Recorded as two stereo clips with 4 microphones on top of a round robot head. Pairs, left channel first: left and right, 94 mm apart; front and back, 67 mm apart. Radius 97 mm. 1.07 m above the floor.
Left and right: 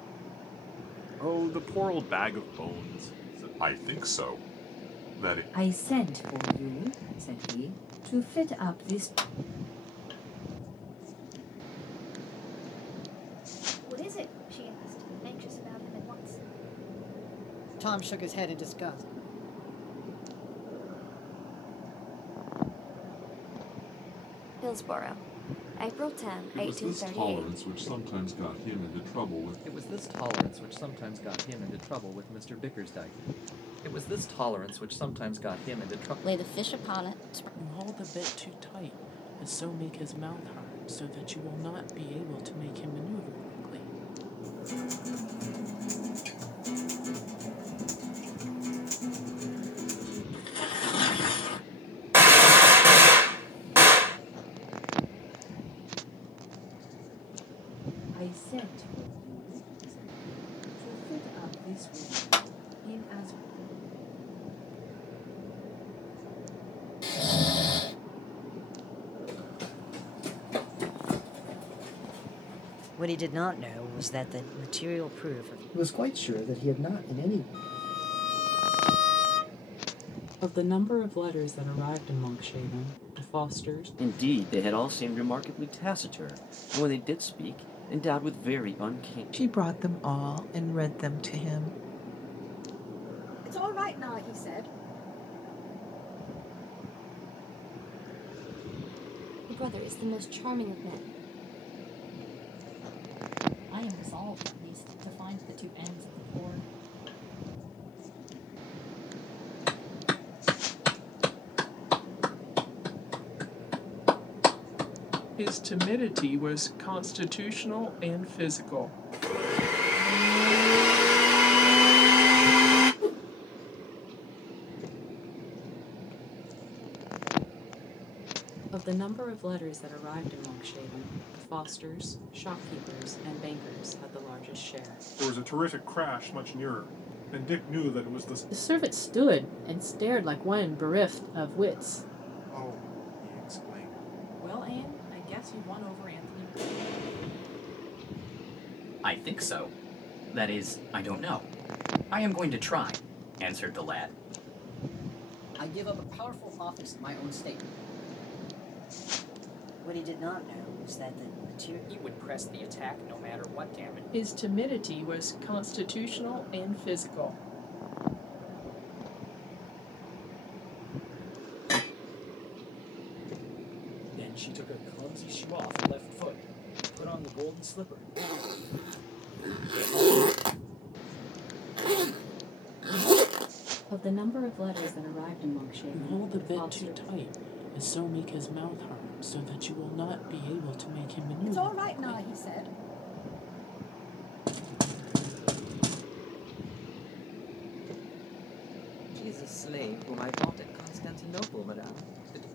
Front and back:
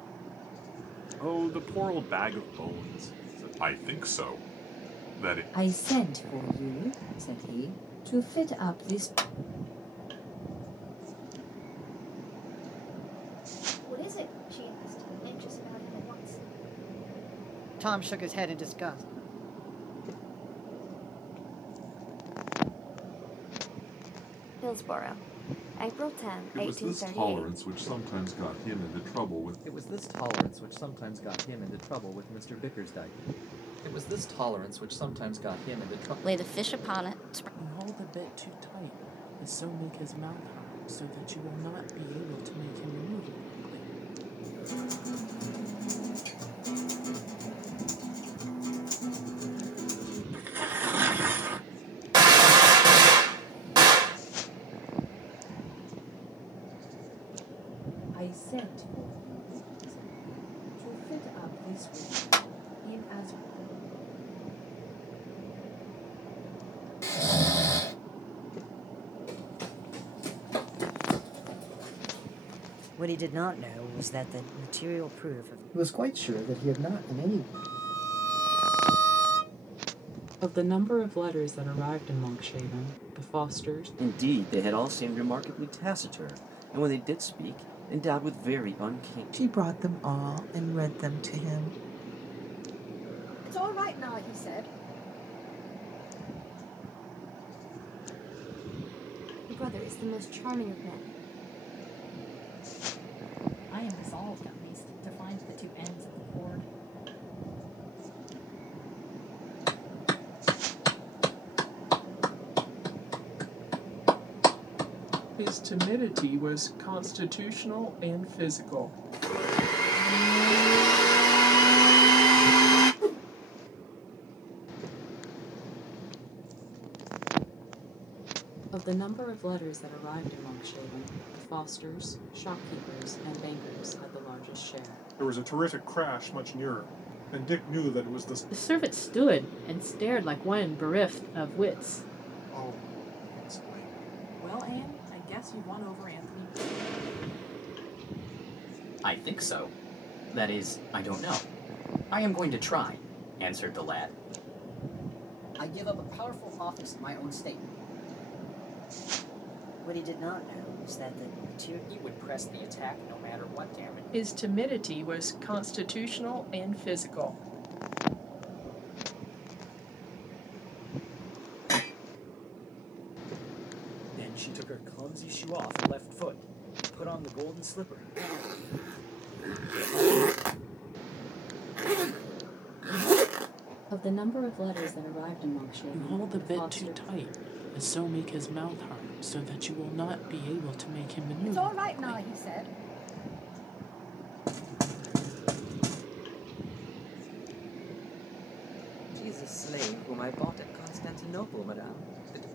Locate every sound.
1.2 s a man speaking: 100° right, 0.6 m; by 3.5 s 150° left, 1.1 m
3.6 s a man speaking: 130° right, 1.3 m
5.5 s a woman speaking: 20° left, 1.3 m
9.2 s a clap: 50° left, 1.6 m
13.9 s a woman speaking: 5° left, 2 m
17.8 s a man speaking: 105° left, 0.5 m
24.6 s a woman speaking: straight ahead, 0.7 m
26.5 s a man speaking: 55° left, 1.7 m
29.6 s a man speaking: 5° right, 0.6 m
33.8 s a man speaking: 165° left, 1.1 m
36.2 s a woman speaking: 80° left, 0.5 m
37.6 s a woman speaking: 175° right, 0.9 m
44.4 s a guitar: straight ahead, 1.9 m
50.3 s tearing paper: 120° left, 0.8 m
52.1 s a gunshot: 155° right, 1.0 m
58.1 s a woman speaking: 30° left, 1.7 m
62.3 s a clap: 30° left, 1.7 m
67.0 s snoring: 45° left, 1.0 m
69.3 s running footsteps: 50° left, 1.7 m; by 72.9 s straight ahead, 2.5 m
73.0 s a man speaking: 170° right, 0.5 m
75.7 s a man speaking: 120° left, 1.2 m
77.5 s a violin: 40° left, 2.5 m
80.4 s a woman speaking: 100° left, 1.0 m
84.0 s a man speaking: 160° left, 0.9 m
89.3 s a woman speaking: 165° left, 0.7 m
93.5 s a woman speaking: straight ahead, 2.5 m
99.5 s a woman speaking: 125° right, 0.7 m
103.7 s a woman speaking: 50° right, 0.9 m
109.7 s a clap: 25° left, 2 m
115.4 s a woman speaking: 175° left, 1.3 m
119.1 s a blender: 5° right, 2 m
123.0 s a whoosh: 45° left, 1.1 m
128.7 s a woman speaking: straight ahead, 1.2 m
135.2 s a man speaking: 20° left, 1.3 m
138.5 s a woman speaking: 65° right, 0.6 m
142.5 s a man speaking: 5° right, 1.7 m
144.4 s a woman speaking: 40° left, 2.5 m
146.6 s an explosion: 75° left, 0.8 m
149.0 s a man speaking: 5° right, 1.8 m
155.6 s a man speaking: 30° left, 2.5 m
159.8 s a man speaking: 25° left, 2 m
161.9 s a man speaking: 5° right, 1.1 m
164.1 s a woman speaking: 80° left, 1.3 m
168.6 s knocking: 35° left, 1.6 m
174.2 s a man speaking: 55° left, 1.5 m
178.2 s a zipper: 120° right, 0.7 m
183.9 s a woman speaking: 10° right, 1.5 m
185.9 s a woman speaking: 90° left, 1.0 m
191.5 s a woman speaking: 105° left, 1.2 m
194.5 s knocking: 130° right, 0.6 m
199.2 s a man speaking: 35° left, 0.8 m